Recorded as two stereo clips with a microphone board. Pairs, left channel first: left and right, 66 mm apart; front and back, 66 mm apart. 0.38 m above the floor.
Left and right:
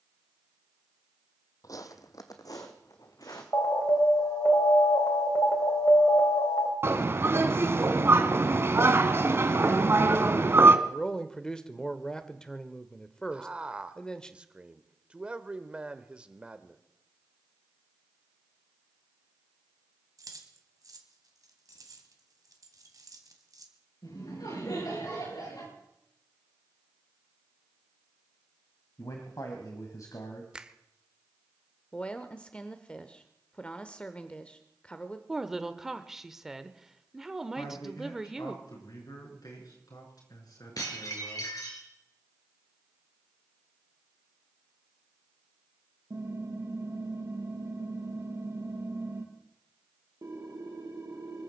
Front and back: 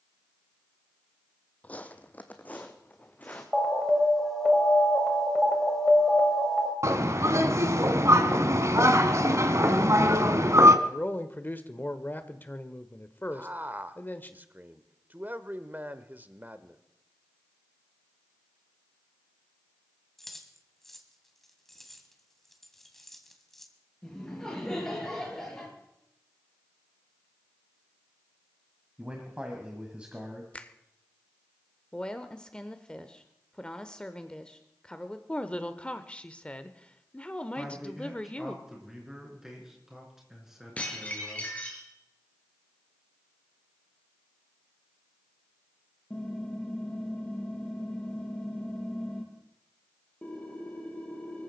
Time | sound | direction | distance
1.6 | footsteps | 65° left | 0.9 m
3.5 | an alarm | 85° left | 3 m
6.8 | a bird | 140° right | 1.1 m
10.9 | a man speaking | 20° left | 1.1 m
13.3 | a man speaking | 150° right | 1.0 m
20.2 | keys jangling | 85° right | 2.0 m
24.0 | laughter | 80° left | 8 m
29.0 | a man speaking | 110° left | 2.0 m
30.5 | a finger snap | 35° right | 0.8 m
31.9 | a woman speaking | 50° left | 0.9 m
35.3 | a woman speaking | 20° right | 1.0 m
37.5 | a man speaking | 95° left | 5.5 m
40.8 | dishes clattering | 70° left | 4.5 m
46.1 | typing on a keyboard | 70° right | 4.5 m